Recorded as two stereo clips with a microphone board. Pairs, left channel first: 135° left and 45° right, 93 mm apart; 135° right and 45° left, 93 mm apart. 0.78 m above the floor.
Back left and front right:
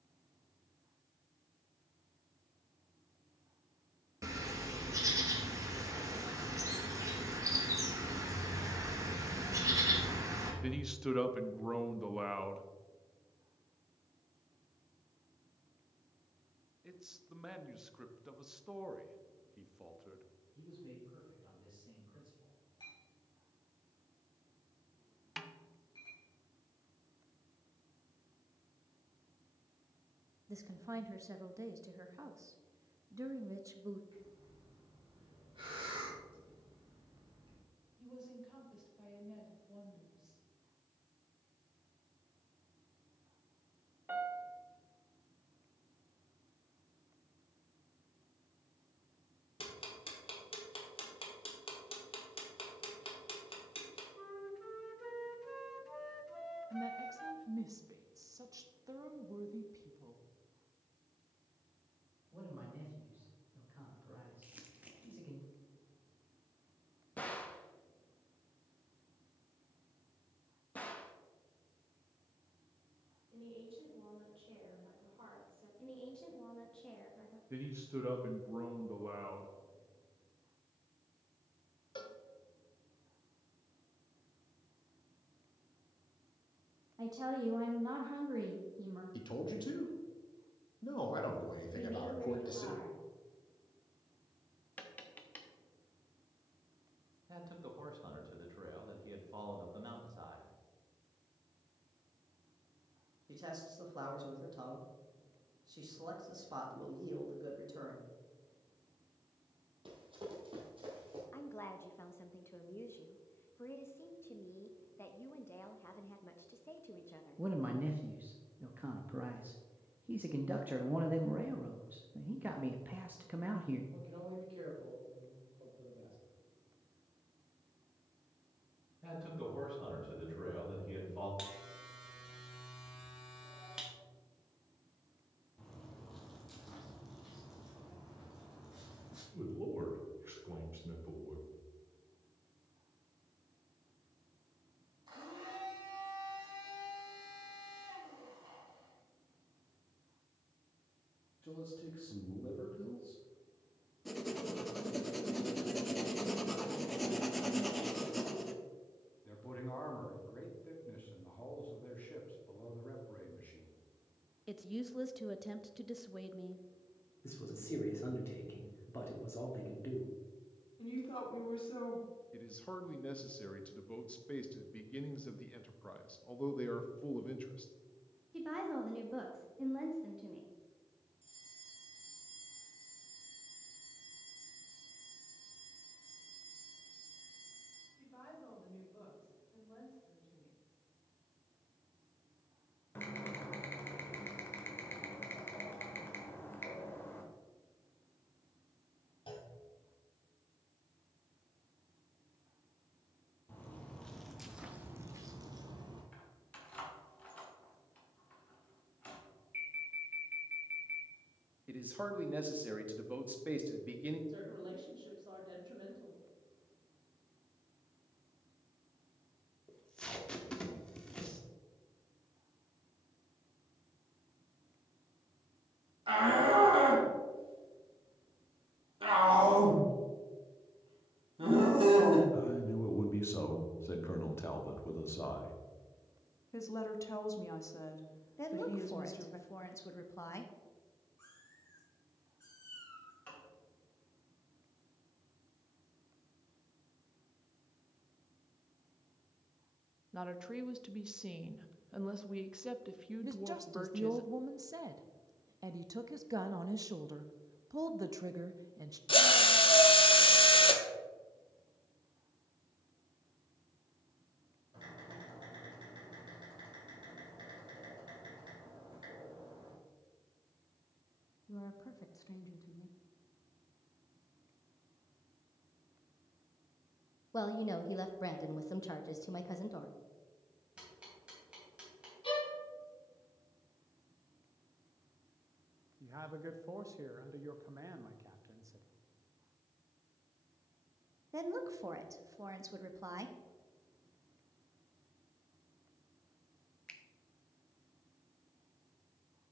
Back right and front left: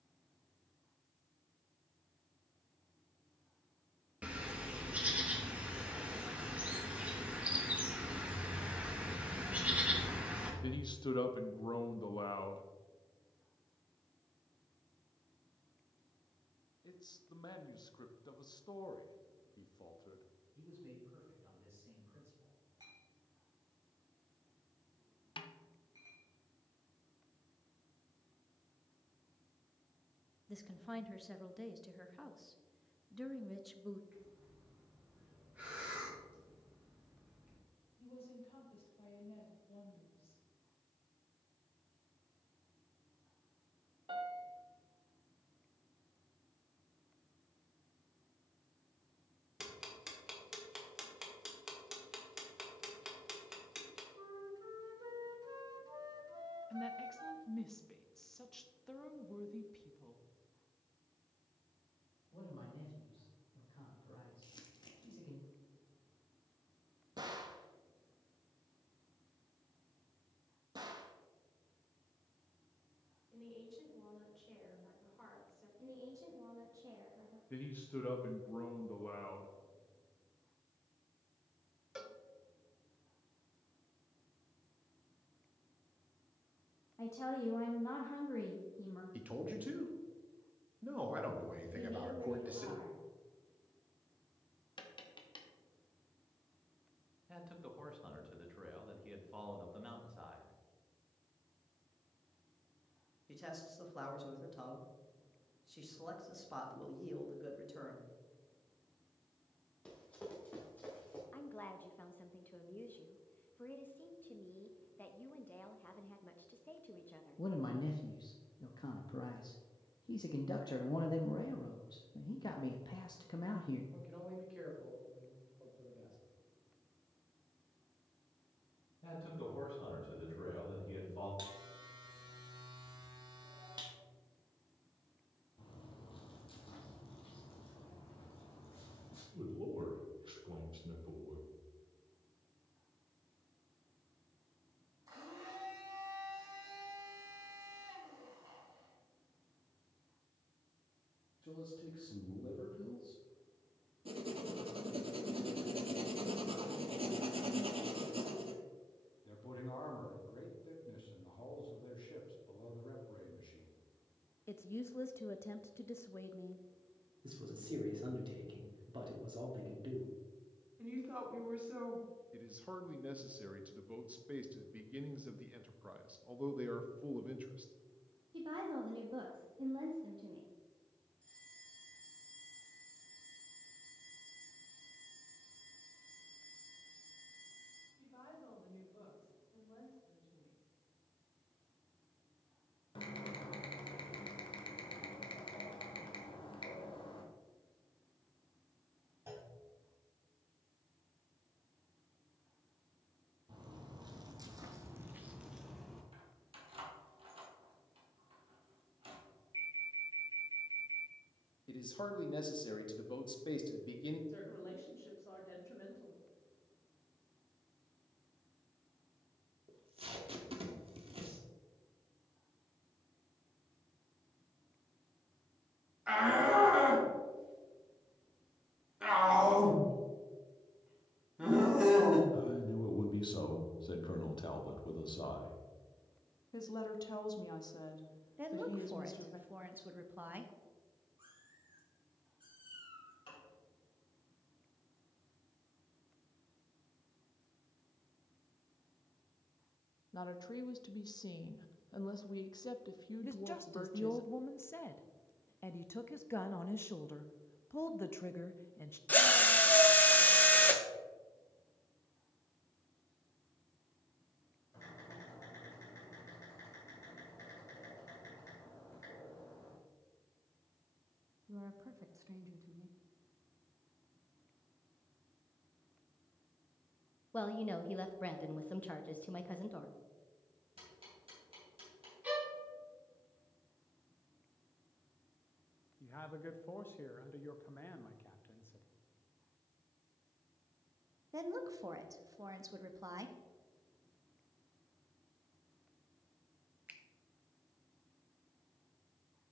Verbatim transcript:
Then he stood up and groaned aloud. "It's the manuscript of a story," he faltered. He was made perfect on this same principle. This confined her several days to her house, during which Booth he was encompassed by a net of wonders. And that excellent Miss Bates, such thorough worthy people. One of my nephews, no Count Paradis, he's again. In the ancient walnut chair by the hearth sat in the ancient walnut chair by the. Then he stood up and groaned aloud. I tell you, I'm not hungry, he murmured. He told you to? No, I don't know anything Maybe about a court decision. Tad took the horse hunter to the trail that he had followed up the mountainside. She tests the flowers with her tongue. She selects a spot that will yield a good return. I'm glad you found something to amuse you, for it has seemed to me that you and Dale haven't had much to say to each other. One of my nephews, Elkanah Price, he's a conductor on one of them railroads, and he got me a pass to come out here. One can only be careful and hope for the best. Tad took the horse hunter to the trail that he had followed. Good Lord, exclaimed Snifflewood. So let's take some liver pills. They're putting armor of great thickness in the hulls of their ships below the rep ray machine. It's useless to attempt to dissuade me. This was a serious undertaking, but it was all they could do. And you thought we were so... It is hardly necessary to devote space to the beginnings of the enterprise, although they are full of interest. He buys all the new books and lends them to me. He buys all the new books and lends them to me. It is hardly necessary to devote space to the beginning. Certain relationships are detrimental. Ah! Oh! I knew it would be so, said Colonel Talbot with a sigh. His letter tells me, I said. Then look he is for Mister it, Van- Florence would reply. Not a tree was to be seen, unless we accept a few dwarf birches. Just as the old woman said. And he took his gun on his shoulder, pulled the trigger, and... Sh- You are a perfect stranger to me. Well, you know, he left Brandon with some charges to my cousin Thorne. You have a good force here under your command, my captain, said he. Then look for it, Florence would reply.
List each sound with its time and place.
4.2 s a bird: 20° right, 1.2 m
10.6 s a man speaking: 130° right, 0.6 m
16.8 s a man speaking: 130° right, 0.6 m
20.6 s a man speaking: 15° right, 3 m
22.8 s a clink: 90° left, 3 m
25.4 s a snare drum: 135° right, 0.5 m
30.5 s a woman speaking: 45° right, 0.7 m
34.1 s breathing: 30° right, 2.5 m
38.0 s a woman speaking: 130° right, 3 m
44.1 s a piano: 20° left, 0.8 m
49.6 s ticking: 130° left, 1.5 m
54.1 s a flute: 45° left, 0.8 m
56.7 s a woman speaking: 50° right, 0.8 m
62.3 s a man speaking: 115° right, 3.5 m
64.4 s crumpling: 115° right, 1.0 m
67.2 s a gunshot: 65° left, 0.8 m
73.3 s a woman speaking: 45° right, 3 m
75.8 s a woman speaking: 60° left, 1.2 m
77.5 s a man speaking: 80° right, 0.7 m
82.0 s a cowbell: 125° left, 0.7 m
87.0 s a woman speaking: 80° right, 0.8 m
89.1 s a man speaking: 115° left, 1.2 m
91.7 s a woman speaking: 65° left, 3.5 m
94.8 s tapping: 155° right, 0.9 m
97.3 s a man speaking: 30° right, 1.3 m
103.3 s a man speaking: 45° right, 1.4 m
109.8 s running footsteps: 55° right, 1.8 m; by 111.2 s 65° right, 2.5 m
111.3 s a woman speaking: 170° left, 0.7 m
117.4 s a man speaking: 110° right, 0.6 m
123.9 s a man speaking: 35° right, 2.5 m
129.0 s a man speaking: 125° right, 3.5 m
131.4 s a buzzer: 35° left, 1.3 m
135.6 s footsteps: 145° right, 1.4 m; by 139.2 s 125° right, 3.5 m
139.3 s a man speaking: 20° left, 1.9 m
145.1 s a blender: 5° right, 3 m
151.4 s a man speaking: 160° right, 1.2 m
154.1 s writing: 45° left, 0.8 m
159.2 s a man speaking: 155° right, 1.7 m
164.5 s a woman speaking: 135° right, 0.5 m
167.2 s a man speaking: 75° left, 1.9 m
170.8 s a woman speaking: 120° left, 1.9 m
172.3 s a man speaking: 90° left, 0.7 m
178.3 s a woman speaking: 40° left, 0.8 m
181.2 s a bell: 145° left, 1.6 m
188.0 s a woman speaking: 155° right, 4 m
192.9 s typing on a keyboard: 160° right, 1.1 m
199.3 s a clunk: 110° left, 1.2 m
203.5 s footsteps: 70° left, 1.4 m; by 206.0 s 50° right, 1.3 m
206.1 s keys jangling: 60° left, 1.8 m
209.5 s an alarm: 15° left, 1.6 m
211.7 s a man speaking: 115° right, 0.9 m
214.3 s a woman speaking: 75° right, 1.7 m
219.7 s tape being pulled: 55° left, 1.1 m
226.1 s a shout: 35° right, 3 m
232.3 s a man speaking: 165° right, 1.1 m
236.5 s a woman speaking: 175° right, 0.9 m
238.4 s a woman speaking: 100° left, 0.8 m
241.2 s a cat meowing: 75° left, 3.5 m
243.3 s dishes clattering: 150° right, 3.5 m
250.1 s a woman speaking: 125° right, 0.5 m
253.2 s a woman speaking: 80° right, 0.5 m
259.1 s a drill: 155° left, 0.6 m
264.7 s typing on a keyboard: 80° right, 3.5 m
271.5 s a woman speaking: 95° left, 0.6 m
277.3 s a woman speaking: 160° left, 0.7 m
280.8 s ticking: 30° left, 3 m
282.2 s a violin: 120° left, 2 m
286.0 s a man speaking: 80° right, 0.6 m
291.3 s a woman speaking: straight ahead, 0.7 m
296.9 s a finger snap: 80° left, 0.8 m